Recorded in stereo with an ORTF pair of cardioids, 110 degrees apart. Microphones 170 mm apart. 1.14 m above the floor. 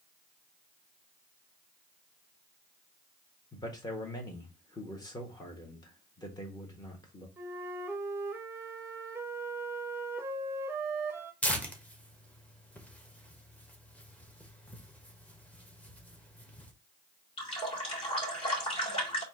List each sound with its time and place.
3.5 s a man speaking: 25° left, 1.5 m
7.4 s a flute: 15° right, 0.7 m
11.4 s tearing paper: 10° left, 1.1 m
17.4 s a running tap: 35° left, 2 m